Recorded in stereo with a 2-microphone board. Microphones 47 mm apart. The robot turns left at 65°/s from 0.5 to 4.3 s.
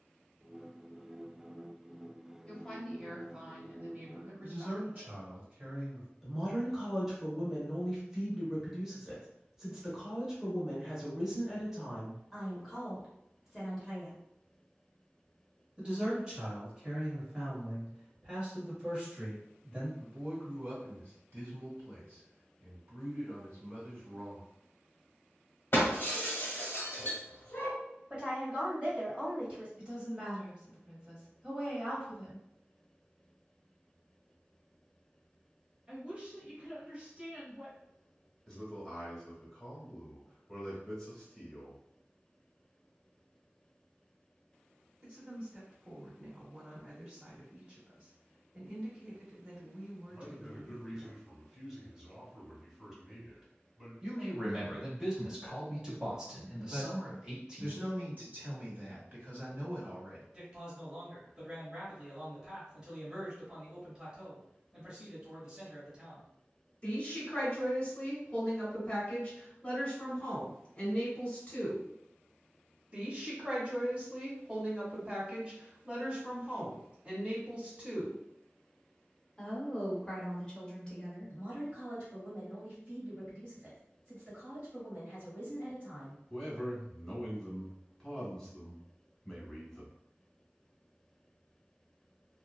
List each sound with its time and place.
2.4 s a woman speaking: 35° left, 1.1 m; by 5.4 s 85° right, 1.1 m
4.4 s a man speaking: 40° right (ahead or behind), 1.5 m
6.2 s a woman speaking: 10° right (ahead or behind), 1.0 m
12.3 s a woman speaking: 5° right (ahead or behind), 1.2 m
15.8 s a man speaking: 20° right (ahead or behind), 1.5 m
20.0 s a man speaking: 55° right (ahead or behind), 1.9 m
25.7 s breaking glass: 50° left (ahead or behind), 1.0 m
28.1 s a woman speaking: 30° right (ahead or behind), 1.7 m
29.8 s a woman speaking: 20° right (ahead or behind), 1.3 m
35.9 s a woman speaking: 20° right (ahead or behind), 1.2 m
38.5 s a man speaking: 10° left (ahead or behind), 1.3 m
45.0 s a woman speaking: 20° right (ahead or behind), 1.1 m
50.1 s a man speaking: 15° right (ahead or behind), 1.4 m
54.0 s a man speaking: 15° right (ahead or behind), 1.4 m
56.7 s a man speaking: 40° right (ahead or behind), 1.6 m
60.3 s a man speaking: 15° right (ahead or behind), 1.1 m
66.8 s a woman speaking: 25° left (ahead or behind), 1.5 m
72.9 s a woman speaking: 30° right (ahead or behind), 1.6 m
79.4 s a woman speaking: 20° left (ahead or behind), 0.8 m
81.3 s a woman speaking: 45° right (ahead or behind), 1.6 m
86.3 s a man speaking: 5° left (ahead or behind), 1.0 m